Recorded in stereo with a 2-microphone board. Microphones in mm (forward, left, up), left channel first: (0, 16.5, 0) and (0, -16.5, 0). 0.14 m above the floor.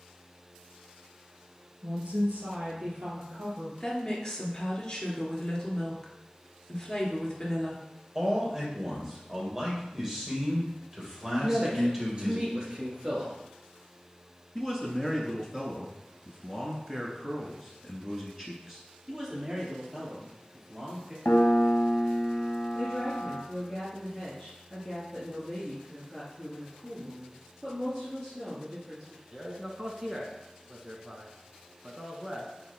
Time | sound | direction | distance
1.8 | a woman speaking | 60° right (ahead or behind) | 2.5 m
3.8 | a woman speaking | 20° left (ahead or behind) | 2 m
8.2 | a man speaking | 20° right (ahead or behind) | 3.5 m
11.4 | a man speaking | 30° right (ahead or behind) | 2.5 m
14.6 | a man speaking | 15° right (ahead or behind) | 1.5 m
19.1 | a man speaking | 20° right (ahead or behind) | 2.5 m
21.2 | a piano | 55° left (ahead or behind) | 1.0 m
22.8 | a woman speaking | 10° left (ahead or behind) | 2 m
29.3 | a man speaking | 25° right (ahead or behind) | 1.1 m